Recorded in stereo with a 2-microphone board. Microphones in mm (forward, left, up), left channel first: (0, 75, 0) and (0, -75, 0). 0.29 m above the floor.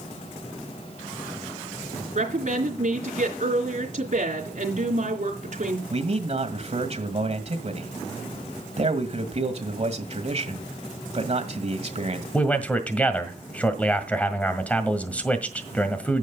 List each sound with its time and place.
2.1 s a woman speaking: 55° right (ahead or behind), 3 m
5.9 s a man speaking: 45° right (ahead or behind), 1.7 m
12.3 s a man speaking: 10° left (ahead or behind), 1.6 m